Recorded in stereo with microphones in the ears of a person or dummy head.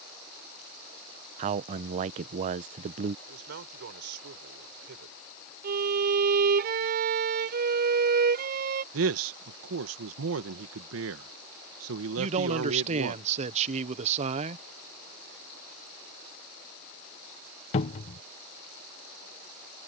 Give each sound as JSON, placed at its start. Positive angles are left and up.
{"t": 1.4, "sound": "a man speaking", "side_deg": -35}
{"t": 3.2, "sound": "a man speaking", "side_deg": -60}
{"t": 5.6, "sound": "a violin", "side_deg": -50}
{"t": 8.9, "sound": "a man speaking", "side_deg": -75}
{"t": 12.2, "sound": "a man speaking", "side_deg": -35}
{"t": 17.7, "sound": "a cupboard door", "side_deg": 35}